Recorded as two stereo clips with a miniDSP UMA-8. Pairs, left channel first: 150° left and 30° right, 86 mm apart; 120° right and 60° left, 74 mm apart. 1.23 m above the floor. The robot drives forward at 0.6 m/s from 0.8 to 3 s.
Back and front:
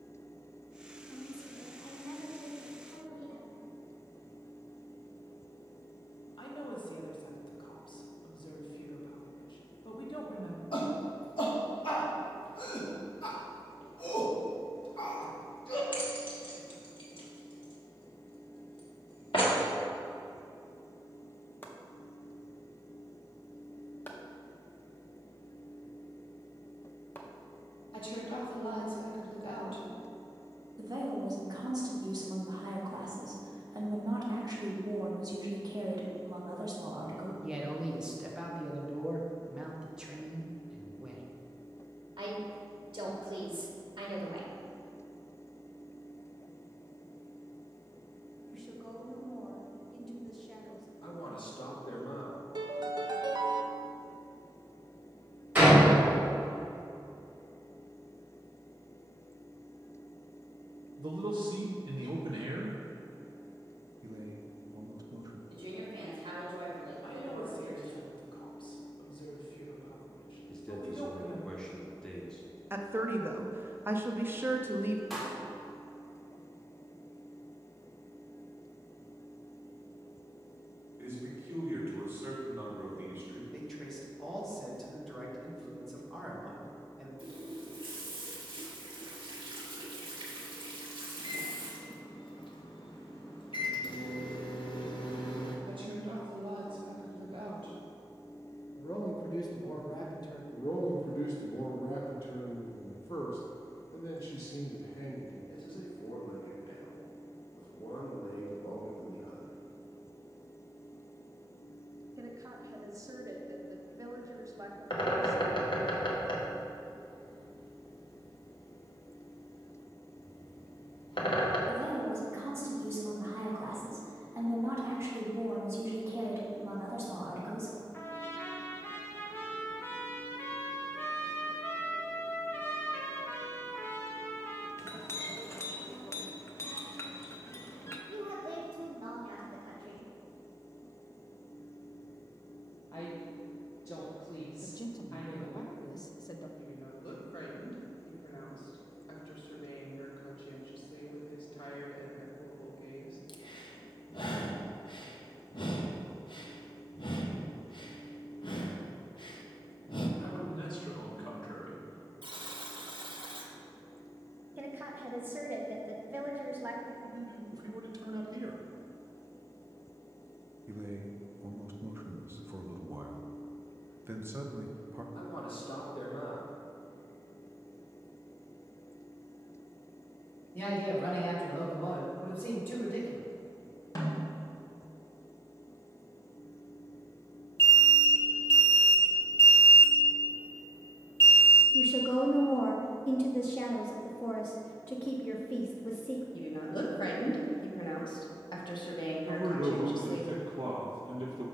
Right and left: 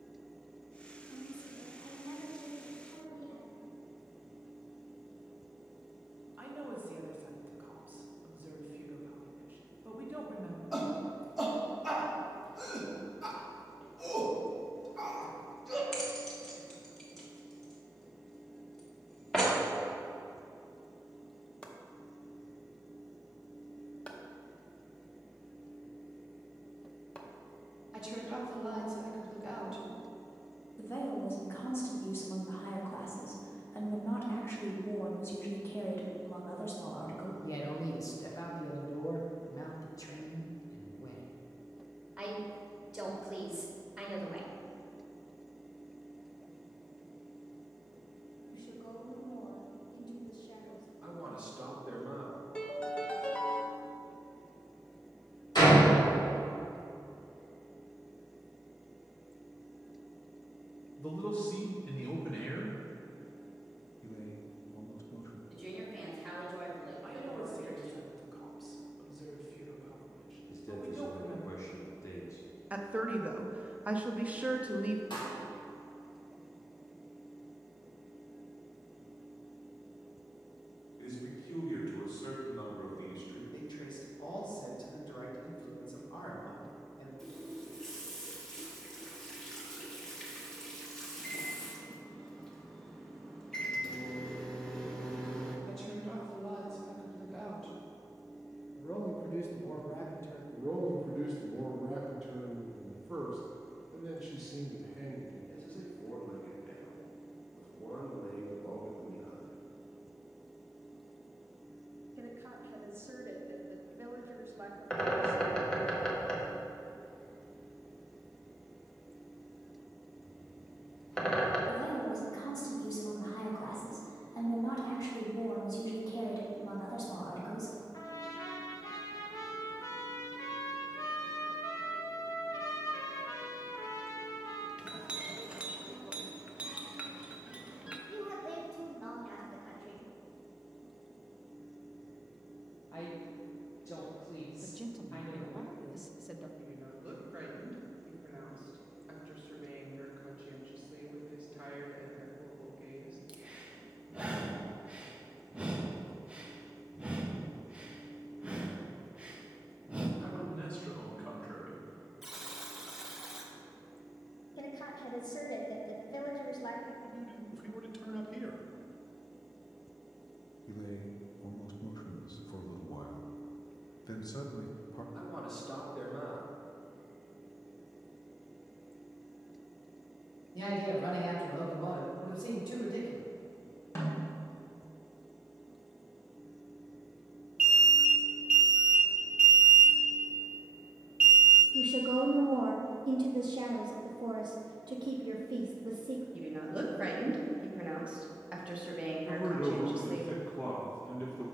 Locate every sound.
1.1 s a woman speaking: 120° right, 1.0 m; by 3.6 s 155° right, 1.8 m
6.4 s a woman speaking: 125° left, 1.0 m
10.7 s a shout: 150° left, 1.7 m
15.9 s keys jangling: 155° left, 1.5 m
21.6 s chopping: 175° right, 0.7 m
27.9 s a woman speaking: 140° left, 1.5 m
30.8 s a woman speaking: 65° right, 1.3 m
37.4 s a man speaking: 110° right, 0.8 m
42.2 s a woman speaking: 25° right, 1.5 m
48.5 s a woman speaking: 120° right, 1.2 m
51.0 s a man speaking: 135° left, 1.0 m
52.5 s a piano: 45° right, 0.5 m
55.5 s a door slam: 105° right, 2 m
61.0 s a man speaking: 50° right, 0.7 m
64.0 s a man speaking: 75° right, 0.7 m
65.5 s a woman speaking: 30° right, 1.5 m
67.0 s a woman speaking: 150° left, 1.6 m
70.5 s a man speaking: 135° right, 0.7 m
72.7 s a woman speaking: 5° left, 0.6 m
75.1 s a pop: 120° right, 1.5 m
81.0 s a man speaking: 95° right, 2.0 m
83.5 s a man speaking: 125° right, 1.5 m
87.2 s a running tap: 40° right, 1.2 m
91.2 s a microwave: 160° left, 0.9 m
95.7 s a woman speaking: 30° right, 0.9 m
98.8 s a man speaking: 175° right, 1.1 m
100.5 s a man speaking: 150° left, 1.3 m
105.5 s a man speaking: 170° left, 1.4 m
112.2 s a woman speaking: 10° left, 0.7 m
114.9 s a bird: 160° left, 1.0 m
121.7 s a woman speaking: 90° right, 2.5 m
127.9 s a trumpet: 150° right, 0.7 m
134.8 s a clink: 125° left, 0.5 m
138.1 s a woman speaking: 25° right, 0.9 m
142.9 s a woman speaking: 160° right, 0.9 m
144.6 s a woman speaking: 145° left, 0.6 m
146.6 s a woman speaking: 130° left, 1.5 m
153.3 s breathing: 135° left, 0.6 m
160.2 s a man speaking: 175° left, 1.7 m
162.2 s a buzzer: 25° right, 0.7 m
164.6 s a woman speaking: 95° right, 0.6 m
166.9 s a man speaking: 30° right, 0.7 m
170.7 s a man speaking: 90° right, 0.7 m
175.1 s a man speaking: 155° left, 1.7 m
180.5 s a man speaking: 145° right, 2.0 m
183.9 s a snare drum: 170° right, 1.5 m
187.6 s an alarm: 15° right, 0.9 m
191.7 s a woman speaking: 85° left, 0.5 m
196.3 s a woman speaking: 135° left, 1.2 m
199.3 s a man speaking: 55° right, 0.9 m